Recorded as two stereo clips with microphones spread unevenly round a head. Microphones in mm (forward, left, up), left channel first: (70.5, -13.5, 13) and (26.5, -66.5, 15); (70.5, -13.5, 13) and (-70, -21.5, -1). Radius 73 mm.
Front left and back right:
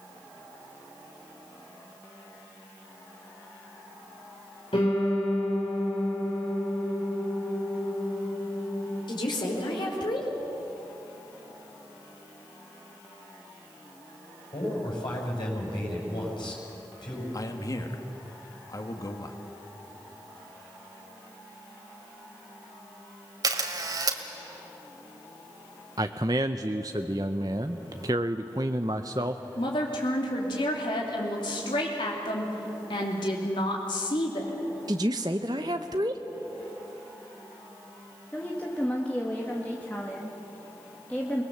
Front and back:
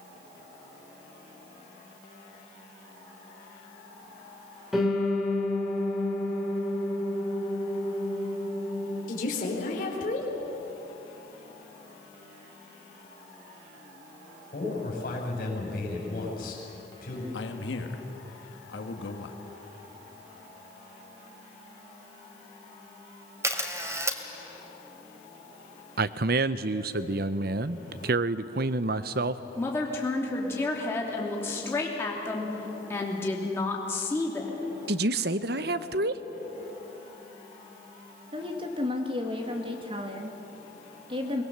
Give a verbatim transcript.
Did you say that I have three? Four or five of them obeyed at once. Two. I am here. I will go back. I command you, said the young man, to carry the queen and myself. Mother turned her dear head and looked straight at them and did not see them. Did you say that I have three? Lily took the monkey away from Jay Talon, gave them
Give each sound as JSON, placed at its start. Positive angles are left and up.
{"t": 4.7, "sound": "a piano", "azimuth_deg": 95, "distance_m": 3.5}
{"t": 9.1, "sound": "a woman speaking", "azimuth_deg": 45, "distance_m": 4.5}
{"t": 14.5, "sound": "a man speaking", "azimuth_deg": 40, "distance_m": 6.0}
{"t": 17.3, "sound": "a man speaking", "azimuth_deg": 15, "distance_m": 1.8}
{"t": 23.4, "sound": "a camera shutter", "azimuth_deg": -105, "distance_m": 1.8}
{"t": 26.0, "sound": "a man speaking", "azimuth_deg": 180, "distance_m": 0.5}
{"t": 29.6, "sound": "a woman speaking", "azimuth_deg": 80, "distance_m": 3.0}
{"t": 34.9, "sound": "a woman speaking", "azimuth_deg": 180, "distance_m": 0.7}
{"t": 38.3, "sound": "a woman speaking", "azimuth_deg": 130, "distance_m": 2.0}